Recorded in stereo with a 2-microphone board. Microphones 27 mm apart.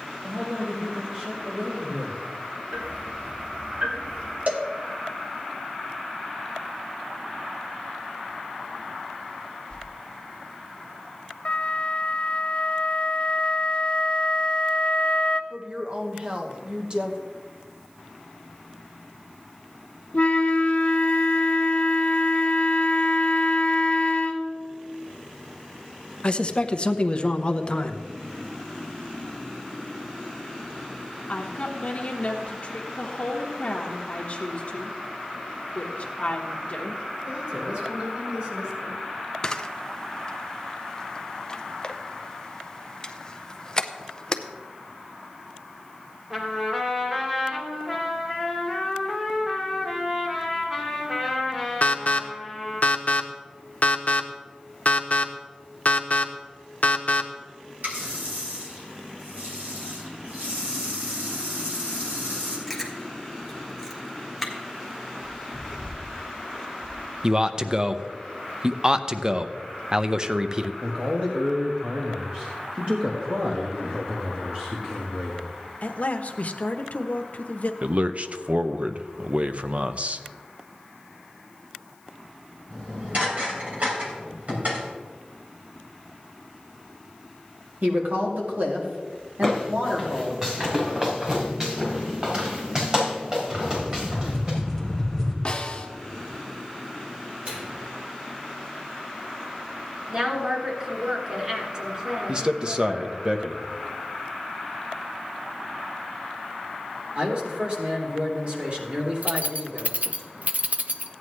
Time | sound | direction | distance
0.2 | a man speaking | 70° right (ahead or behind) | 2.5 m
2.7 | ticking | 80° right | 3.5 m
4.5 | a cowbell | 55° right (ahead or behind) | 1.3 m
9.7 | a whoosh | 30° left (ahead or behind) | 1.2 m
11.4 | a flute | 45° left (ahead or behind) | 0.6 m
15.5 | a woman speaking | 35° right (ahead or behind) | 1.1 m
20.1 | a flute | 50° left (ahead or behind) | 1.4 m
26.2 | a man speaking | 35° left (ahead or behind) | 0.8 m
31.3 | a woman speaking | 45° left (ahead or behind) | 1.2 m
37.2 | a woman speaking | 60° right (ahead or behind) | 4.5 m
39.4 | a camera shutter | 25° left (ahead or behind) | 0.6 m
46.3 | a trumpet | 20° right (ahead or behind) | 2.5 m
51.8 | an alarm | 55° left (ahead or behind) | 0.9 m
57.8 | a running tap | 80° right | 3.5 m
62.7 | chewing | 10° right (ahead or behind) | 1.9 m
67.2 | a man speaking | 25° right (ahead or behind) | 0.6 m
70.8 | a man speaking | 45° right (ahead or behind) | 1.5 m
75.8 | a man speaking | 55° left (ahead or behind) | 0.9 m
77.8 | a man speaking | 50° right (ahead or behind) | 0.6 m
82.7 | dishes clattering | 60° right (ahead or behind) | 3.5 m
87.8 | a woman speaking | 75° right (ahead or behind) | 2.5 m
89.4 | footsteps | 15° right (ahead or behind) | 3.5 m
93.5 | a rattle | 5° left (ahead or behind) | 1.9 m
95.5 | a snare drum | 30° left (ahead or behind) | 1.1 m
97.5 | a microwave | 50° right (ahead or behind) | 4.5 m
100.1 | a woman speaking | 30° right (ahead or behind) | 3 m
102.3 | a man speaking | 30° right (ahead or behind) | 0.8 m
107.2 | a man speaking | 55° right (ahead or behind) | 3 m
109.2 | keys jangling | 60° right (ahead or behind) | 0.7 m